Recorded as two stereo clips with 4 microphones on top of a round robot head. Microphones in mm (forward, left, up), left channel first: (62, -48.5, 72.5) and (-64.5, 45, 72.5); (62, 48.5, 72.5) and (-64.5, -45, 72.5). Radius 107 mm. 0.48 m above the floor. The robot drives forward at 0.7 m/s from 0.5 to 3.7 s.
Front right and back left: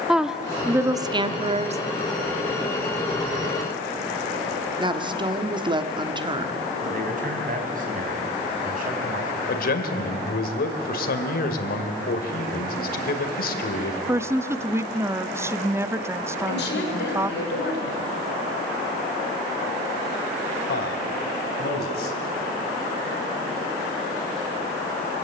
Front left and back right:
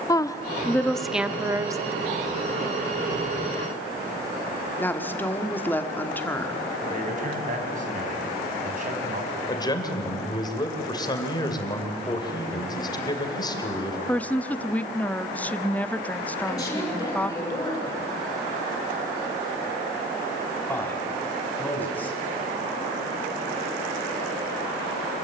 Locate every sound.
0.1 s a woman speaking: 65° left, 0.9 m; by 1.8 s 160° left, 1.2 m
4.8 s a woman speaking: 105° left, 1.5 m
6.8 s a man speaking: 175° left, 4 m
9.5 s a man speaking: 25° right, 2.5 m
14.1 s a woman speaking: 100° left, 0.7 m
16.5 s a woman speaking: 35° right, 6 m
20.7 s a man speaking: 40° right, 3.5 m